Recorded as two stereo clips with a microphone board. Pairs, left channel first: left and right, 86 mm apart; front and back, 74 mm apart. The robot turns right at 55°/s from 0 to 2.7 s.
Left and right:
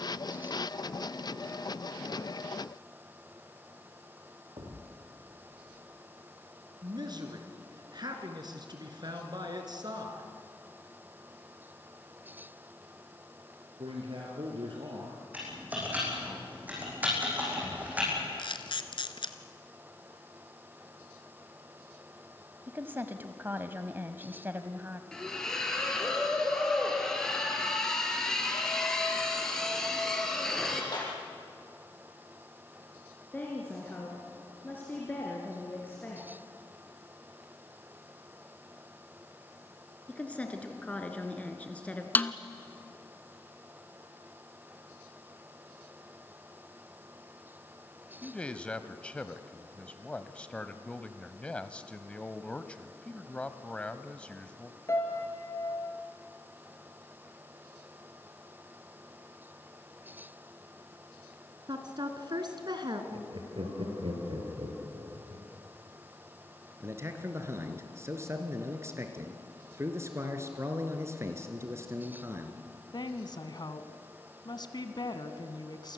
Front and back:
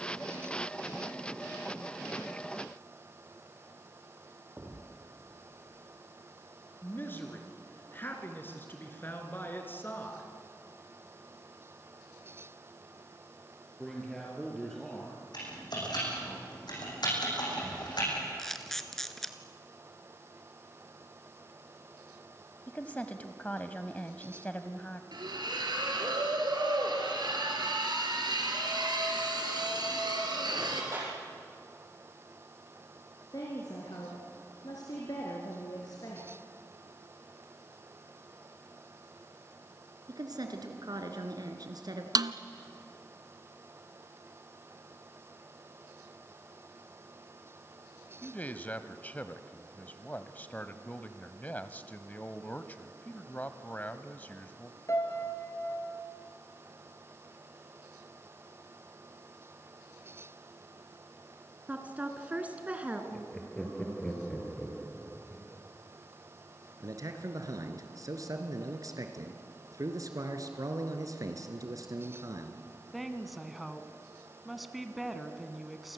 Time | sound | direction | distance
4.6 | a thud | 110° right | 7 m
6.8 | a man speaking | 60° right | 3.5 m
13.8 | a man speaking | 85° right | 4 m
15.3 | typing on a keyboard | 20° right | 9.5 m
18.4 | a camera shutter | 85° left | 1.4 m
22.7 | a woman speaking | 50° right | 1.1 m
25.1 | a splash | 175° left | 4 m
30.9 | a clap | 130° left | 7.5 m
33.3 | a woman speaking | 25° left | 3.5 m
40.1 | a woman speaking | 165° left | 3 m
42.1 | a snare drum | 160° left | 0.8 m
48.2 | a man speaking | 30° left | 1.1 m
54.9 | a piano | 40° left | 4 m
61.7 | a woman speaking | 110° right | 3 m
63.1 | laughter | 80° right | 5.5 m
66.8 | a man speaking | 145° right | 3 m
72.9 | a woman speaking | 90° left | 1.9 m